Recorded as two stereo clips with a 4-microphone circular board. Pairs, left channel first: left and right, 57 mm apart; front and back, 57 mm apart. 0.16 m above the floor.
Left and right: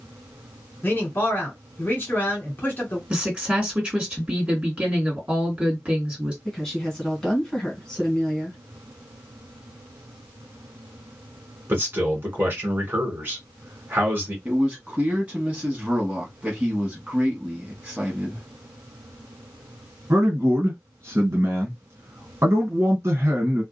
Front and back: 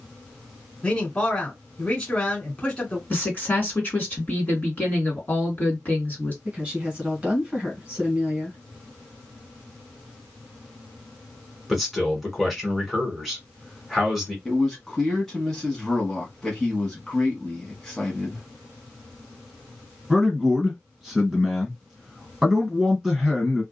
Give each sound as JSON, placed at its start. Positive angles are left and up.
{"t": 0.8, "sound": "a man speaking", "azimuth_deg": 70, "distance_m": 1.5}
{"t": 3.1, "sound": "a woman speaking", "azimuth_deg": -35, "distance_m": 2.0}
{"t": 6.5, "sound": "a woman speaking", "azimuth_deg": 150, "distance_m": 1.5}
{"t": 11.7, "sound": "a man speaking", "azimuth_deg": -90, "distance_m": 1.7}
{"t": 14.4, "sound": "a man speaking", "azimuth_deg": -70, "distance_m": 1.1}
{"t": 20.1, "sound": "a man speaking", "azimuth_deg": -95, "distance_m": 1.9}